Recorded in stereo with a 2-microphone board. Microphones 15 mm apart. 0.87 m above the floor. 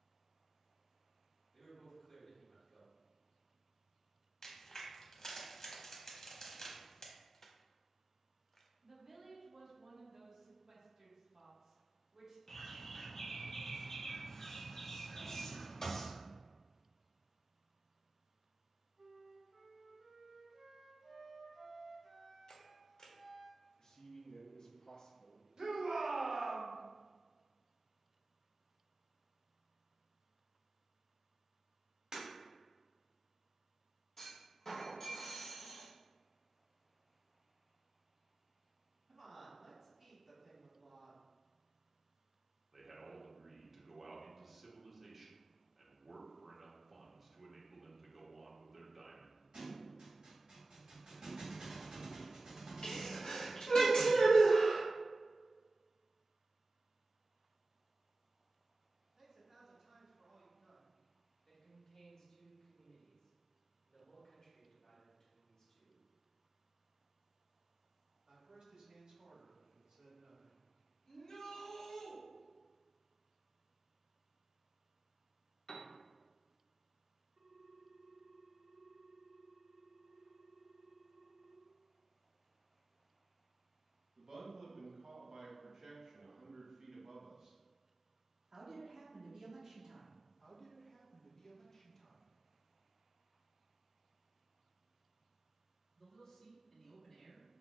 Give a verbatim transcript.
They were both clear that he must go. The village was one of those sequestered spots, which... Perceiving that it was possible to, um... Come on, let's eat the thing with Lot. They had all agreed to go out into civilization and work for enough funds to enable them to go on with their diamond. God damn it! Thanks a thousand times for all you've done. It contains two communities. The whole country is divided between these two. I pressed his hands harder, but said nothing. No! The bundle had been caught by a projection a hundred feet above us. How did it happen to be election time? How did it happen to be election time? The little seat in the open air?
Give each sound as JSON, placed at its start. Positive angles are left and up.
{"t": 1.5, "sound": "a man speaking", "side_deg": 25, "distance_m": 1.8}
{"t": 4.4, "sound": "a crack", "side_deg": 35, "distance_m": 0.8}
{"t": 7.3, "sound": "crushing", "side_deg": 25, "distance_m": 0.5}
{"t": 8.8, "sound": "a woman speaking", "side_deg": -40, "distance_m": 1.4}
{"t": 12.5, "sound": "a bird", "side_deg": 25, "distance_m": 0.5}
{"t": 15.2, "sound": "a drawer", "side_deg": 30, "distance_m": 1.5}
{"t": 19.0, "sound": "a flute", "side_deg": -10, "distance_m": 1.1}
{"t": 22.5, "sound": "a camera shutter", "side_deg": 50, "distance_m": 0.7}
{"t": 23.8, "sound": "a man speaking", "side_deg": 50, "distance_m": 0.8}
{"t": 25.6, "sound": "a shout", "side_deg": -65, "distance_m": 1.0}
{"t": 32.1, "sound": "breaking glass", "side_deg": -55, "distance_m": 1.5}
{"t": 34.2, "sound": "a clunk", "side_deg": 25, "distance_m": 1.2}
{"t": 39.1, "sound": "a woman speaking", "side_deg": -10, "distance_m": 1.2}
{"t": 42.7, "sound": "a man speaking", "side_deg": -10, "distance_m": 0.9}
{"t": 49.5, "sound": "a thud", "side_deg": -65, "distance_m": 2.0}
{"t": 52.8, "sound": "a sneeze", "side_deg": 65, "distance_m": 1.3}
{"t": 59.2, "sound": "a man speaking", "side_deg": -35, "distance_m": 1.0}
{"t": 61.5, "sound": "a man speaking", "side_deg": 50, "distance_m": 1.5}
{"t": 68.3, "sound": "a man speaking", "side_deg": -70, "distance_m": 1.2}
{"t": 71.1, "sound": "a shout", "side_deg": 55, "distance_m": 1.6}
{"t": 75.7, "sound": "a piano", "side_deg": 45, "distance_m": 0.5}
{"t": 77.4, "sound": "a ringtone", "side_deg": -70, "distance_m": 0.7}
{"t": 84.2, "sound": "a man speaking", "side_deg": -45, "distance_m": 1.0}
{"t": 88.5, "sound": "a man speaking", "side_deg": -45, "distance_m": 1.6}
{"t": 90.4, "sound": "a man speaking", "side_deg": 25, "distance_m": 0.7}
{"t": 96.0, "sound": "a man speaking", "side_deg": 35, "distance_m": 1.4}